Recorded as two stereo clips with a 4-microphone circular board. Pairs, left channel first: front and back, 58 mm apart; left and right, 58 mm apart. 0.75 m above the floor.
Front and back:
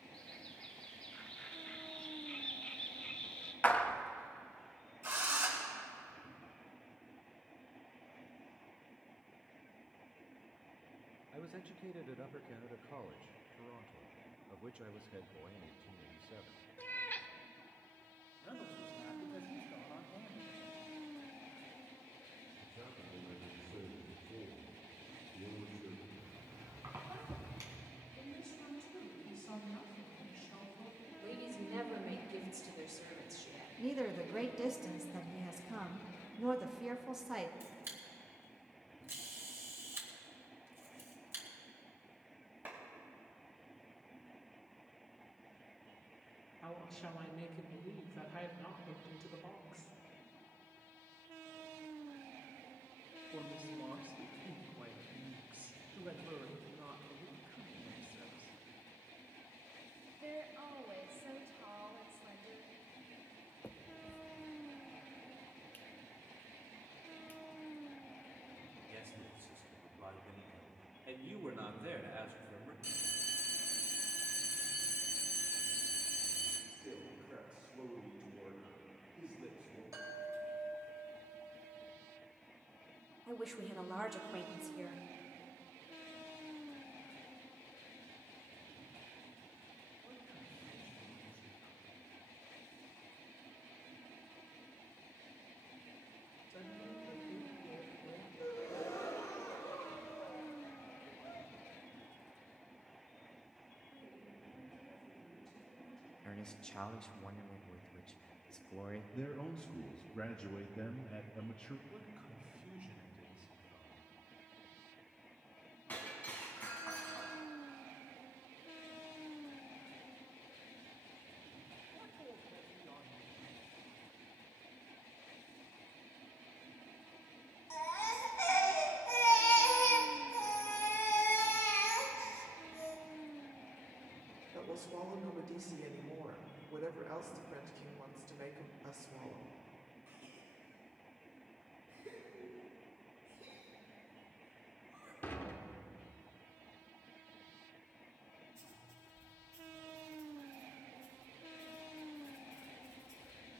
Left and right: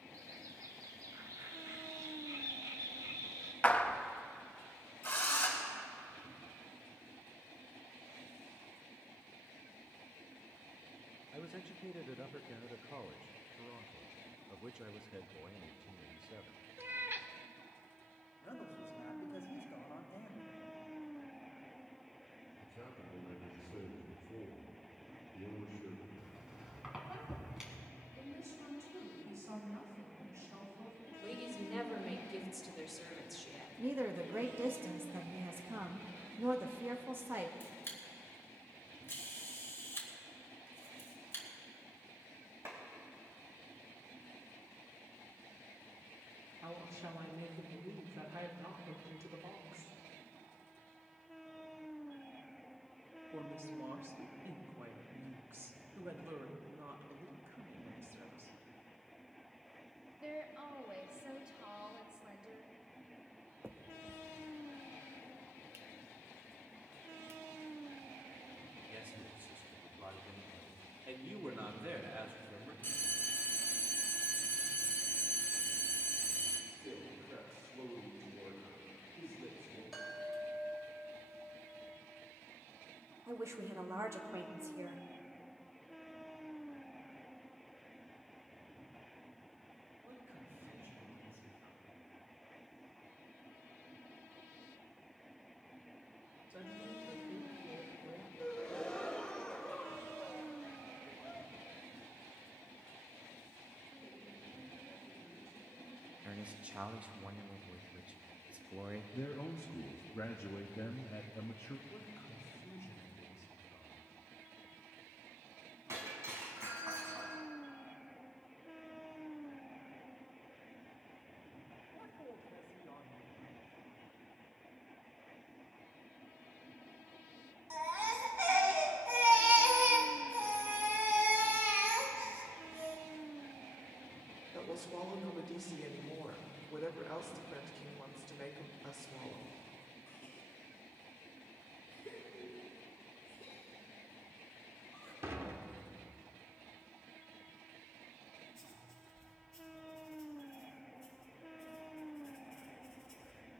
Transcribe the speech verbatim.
I was educated at Upper Canada College, Toronto, of which I was head boy in eighteen eighty-seven. Reynolds was mad because he's gone on hand. The captain will make a decision before. You will shoot. In this one too, we saw nothing on the shelf. Ladies never make gifts to their servants yet. Neither the great distance that he has come, nor the fearful sight. How shall I make him believe that I have not looked into the box? For Miss Marcy, inquired Meeks, who had learned not a little cunning themselves. They're always so tall and slender. Yes, little sister, replied Benny, and you were not there to ask for a mercy. Still crept slowly toward her. His lips moved. I wish we had a large acquaintance here. Ernest challenged wonderment with which his glory. Their own schools graduate them at a mature confusion. That will swallow no Medici anymore. Whatever else the French king wants to make us swallow.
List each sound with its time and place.
0.1 s a bird: 70° right, 0.9 m
3.6 s a clap: 45° left, 0.7 m
5.0 s a drill: 140° left, 3.5 m
11.3 s a man speaking: 150° right, 0.6 m
16.8 s a cat meowing: 50° right, 0.5 m
18.4 s a man speaking: 60° left, 1.4 m
22.6 s a man speaking: straight behind, 2.0 m
26.2 s a squeak: 170° right, 3 m
28.1 s a woman speaking: 75° right, 5 m
31.2 s a woman speaking: straight behind, 1.9 m
33.8 s a woman speaking: 105° right, 0.9 m
37.6 s a camera shutter: 135° left, 2 m
42.6 s a clap: 125° right, 3.5 m
46.6 s a woman speaking: 85° right, 1.9 m
53.3 s a woman speaking: 125° right, 1.2 m
60.2 s a woman speaking: 160° right, 1.1 m
63.6 s a finger snap: 55° right, 0.6 m
68.9 s a man speaking: 140° right, 1.7 m
72.8 s a bell: 145° left, 1.6 m
76.7 s a man speaking: 110° right, 2.5 m
79.9 s a chime: straight behind, 4 m
83.3 s a woman speaking: 95° right, 1.2 m
90.0 s a man speaking: 130° right, 3.5 m
96.5 s a woman speaking: 35° right, 2 m
98.4 s a gasp: 15° left, 1.2 m
103.9 s a woman speaking: 85° right, 6 m
106.2 s a man speaking: 60° right, 0.6 m
109.1 s a man speaking: 75° left, 0.7 m
111.9 s a man speaking: 115° left, 2 m
115.9 s breaking glass: 60° right, 3 m
121.9 s a man speaking: 125° left, 1.5 m
127.7 s a baby crying: 40° right, 1.5 m
134.5 s a woman speaking: 175° left, 2 m
140.1 s a gasp: 140° left, 4 m
145.2 s dishes clattering: 55° right, 1.0 m
148.5 s writing: 170° left, 6 m